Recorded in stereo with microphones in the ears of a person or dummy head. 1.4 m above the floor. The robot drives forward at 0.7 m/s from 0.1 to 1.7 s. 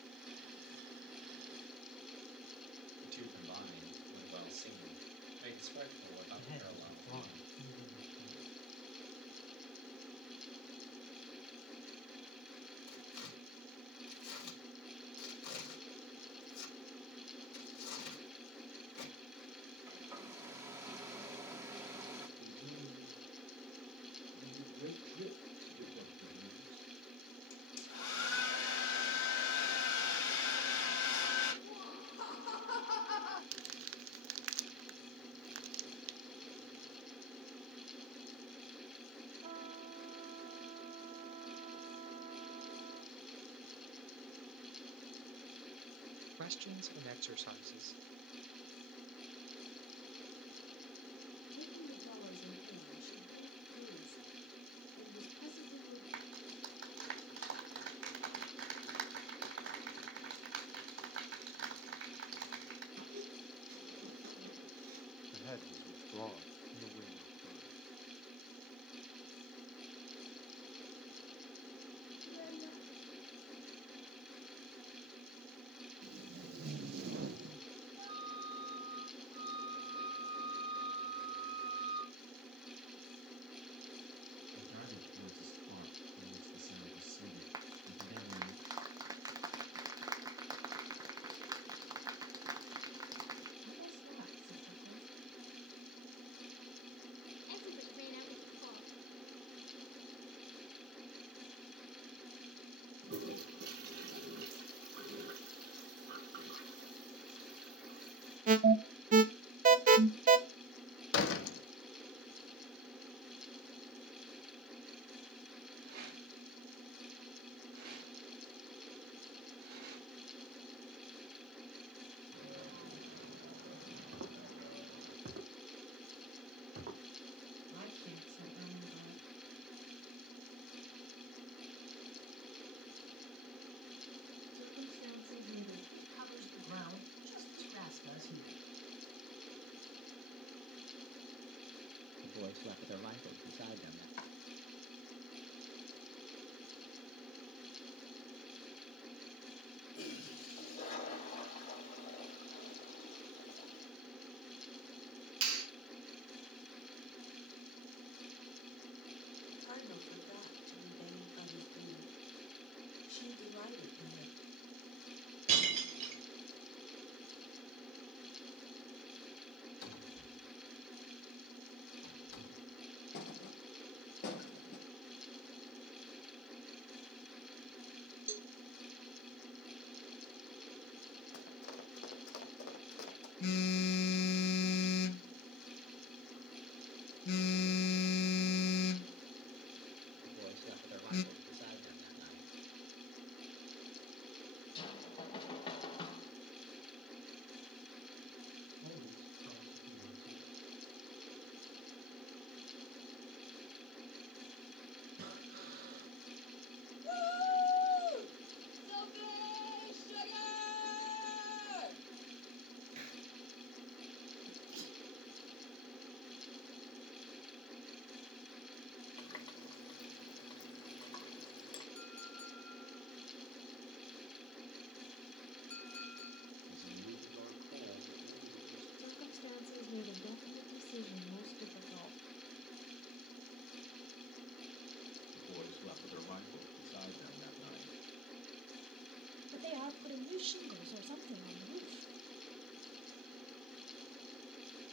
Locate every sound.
3.0 s a man speaking: 60° right (ahead or behind), 6.5 m
6.4 s a man speaking: 55° left (ahead or behind), 5 m
12.9 s tearing paper: 60° left (ahead or behind), 4 m
19.9 s a hair dryer: 10° right (ahead or behind), 1.4 m
22.4 s a man speaking: 55° right (ahead or behind), 6 m
27.5 s a hair dryer: 85° left, 5 m
31.6 s laughter: 70° left (ahead or behind), 1.5 m
33.5 s crumpling: 80° right, 0.7 m
39.4 s a trumpet: 40° right (ahead or behind), 1.8 m
46.4 s a man speaking: 75° right (ahead or behind), 0.7 m
51.5 s a woman speaking: 75° left (ahead or behind), 3 m
56.1 s a clap: 70° right (ahead or behind), 3 m
63.0 s a squeak: 55° right (ahead or behind), 4 m
65.3 s a man speaking: 15° left (ahead or behind), 0.7 m
72.2 s a child speaking: 65° left (ahead or behind), 3.5 m
76.0 s tape being pulled: 60° right (ahead or behind), 0.8 m
78.0 s a flute: 30° right (ahead or behind), 0.9 m
84.5 s a man speaking: 55° right (ahead or behind), 8 m
87.5 s a clap: 20° right (ahead or behind), 1.0 m
93.6 s a woman speaking: 75° right (ahead or behind), 8 m
97.5 s a woman speaking: 50° left (ahead or behind), 1.3 m
103.0 s a toilet flushing: 60° right (ahead or behind), 5 m
108.5 s an alarm: 40° right (ahead or behind), 0.8 m
111.1 s a door slam: 75° left (ahead or behind), 1.4 m
115.8 s a rattle: 60° right (ahead or behind), 5 m
122.3 s footsteps: 55° right (ahead or behind), 4 m; by 125.1 s 70° right (ahead or behind), 5 m
124.1 s footsteps: 70° right (ahead or behind), 4 m; by 127.0 s 50° right (ahead or behind), 5.5 m
127.7 s a woman speaking: 50° right (ahead or behind), 6 m
134.5 s a woman speaking: 80° right, 3 m
135.9 s a man speaking: 85° right, 7 m
142.2 s a man speaking: 45° right (ahead or behind), 0.6 m
144.2 s chopping: 50° left (ahead or behind), 2 m
149.9 s a toilet flushing: 45° left (ahead or behind), 4 m
155.4 s a clap: 85° right, 3 m
159.5 s a woman speaking: 40° left (ahead or behind), 3.5 m
165.5 s breaking glass: 40° right (ahead or behind), 4.5 m
169.8 s a cupboard door: 85° left, 4.5 m
173.1 s a thud: 60° left (ahead or behind), 2.5 m
178.3 s a cowbell: 15° right (ahead or behind), 0.6 m
181.3 s running footsteps: 60° left (ahead or behind), 3.5 m
183.4 s a phone buzzing: 60° left (ahead or behind), 0.8 m
190.2 s a man speaking: 45° right (ahead or behind), 4 m
194.8 s knocking: 30° left (ahead or behind), 1.1 m
198.8 s a man speaking: 85° right, 6 m
205.1 s breathing: 60° right (ahead or behind), 1.9 m
207.0 s a shout: 40° left (ahead or behind), 2.5 m
212.9 s a hiss: 45° right (ahead or behind), 5 m
214.5 s a sneeze: 80° right, 7 m
219.2 s a running tap: 25° left (ahead or behind), 1.6 m
221.9 s a clink: 10° left (ahead or behind), 1.1 m
226.7 s a man speaking: 80° right, 2.5 m
229.0 s a woman speaking: 30° left (ahead or behind), 1.3 m
235.3 s a man speaking: 40° left (ahead or behind), 1.8 m
239.5 s a woman speaking: 35° right (ahead or behind), 1.6 m